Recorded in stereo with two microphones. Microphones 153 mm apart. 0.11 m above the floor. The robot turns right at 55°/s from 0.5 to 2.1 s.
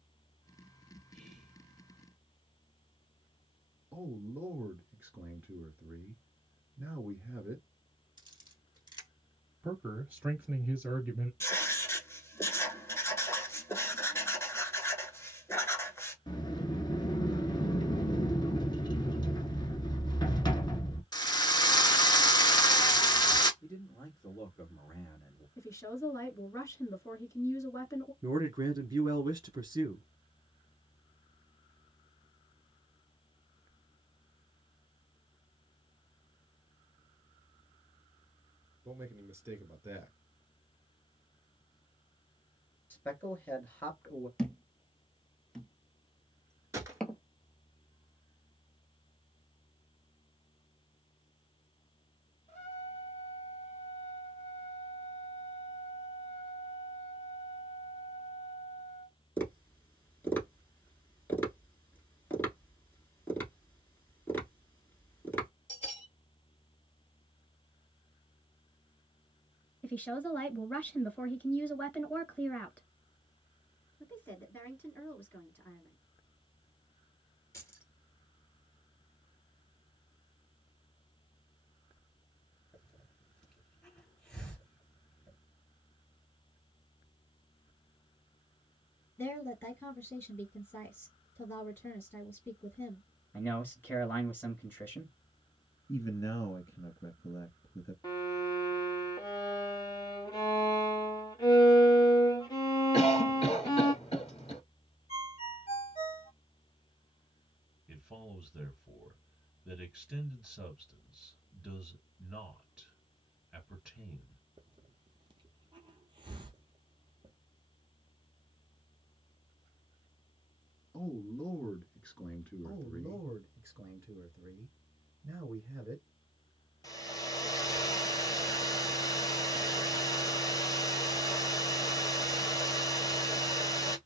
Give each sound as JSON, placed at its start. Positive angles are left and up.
{"t": 1.1, "sound": "whispering", "side_deg": 5, "distance_m": 1.3}
{"t": 3.9, "sound": "a man speaking", "side_deg": -10, "distance_m": 1.3}
{"t": 8.2, "sound": "a camera shutter", "side_deg": 25, "distance_m": 1.3}
{"t": 9.6, "sound": "a man speaking", "side_deg": -10, "distance_m": 1.4}
{"t": 11.4, "sound": "writing", "side_deg": 15, "distance_m": 0.6}
{"t": 16.3, "sound": "a sliding door", "side_deg": 30, "distance_m": 0.5}
{"t": 21.1, "sound": "a drill", "side_deg": 25, "distance_m": 0.5}
{"t": 23.6, "sound": "a man speaking", "side_deg": 15, "distance_m": 1.4}
{"t": 25.6, "sound": "a woman speaking", "side_deg": 20, "distance_m": 1.1}
{"t": 28.2, "sound": "a man speaking", "side_deg": -25, "distance_m": 1.3}
{"t": 38.9, "sound": "a man speaking", "side_deg": -15, "distance_m": 1.3}
{"t": 42.9, "sound": "a man speaking", "side_deg": 10, "distance_m": 1.4}
{"t": 44.4, "sound": "a thud", "side_deg": 5, "distance_m": 0.7}
{"t": 46.7, "sound": "a gunshot", "side_deg": -20, "distance_m": 1.0}
{"t": 52.5, "sound": "a trumpet", "side_deg": 45, "distance_m": 1.0}
{"t": 59.4, "sound": "tapping", "side_deg": 15, "distance_m": 1.4}
{"t": 65.7, "sound": "a bell", "side_deg": 35, "distance_m": 1.9}
{"t": 69.8, "sound": "a woman speaking", "side_deg": 10, "distance_m": 1.1}
{"t": 74.0, "sound": "a woman speaking", "side_deg": 10, "distance_m": 1.5}
{"t": 77.5, "sound": "keys jangling", "side_deg": 20, "distance_m": 1.1}
{"t": 82.7, "sound": "a hiss", "side_deg": 0, "distance_m": 1.8}
{"t": 89.2, "sound": "a woman speaking", "side_deg": 10, "distance_m": 1.9}
{"t": 93.3, "sound": "a man speaking", "side_deg": 15, "distance_m": 1.6}
{"t": 95.9, "sound": "a man speaking", "side_deg": 25, "distance_m": 2.0}
{"t": 98.0, "sound": "a violin", "side_deg": 25, "distance_m": 0.9}
{"t": 102.9, "sound": "a cough", "side_deg": 40, "distance_m": 1.5}
{"t": 105.1, "sound": "a ringtone", "side_deg": 45, "distance_m": 1.6}
{"t": 107.9, "sound": "a man speaking", "side_deg": -5, "distance_m": 2.0}
{"t": 114.6, "sound": "a hiss", "side_deg": -30, "distance_m": 0.7}
{"t": 120.9, "sound": "a man speaking", "side_deg": 10, "distance_m": 1.1}
{"t": 122.6, "sound": "a man speaking", "side_deg": -20, "distance_m": 1.6}
{"t": 126.8, "sound": "a hair dryer", "side_deg": 25, "distance_m": 0.8}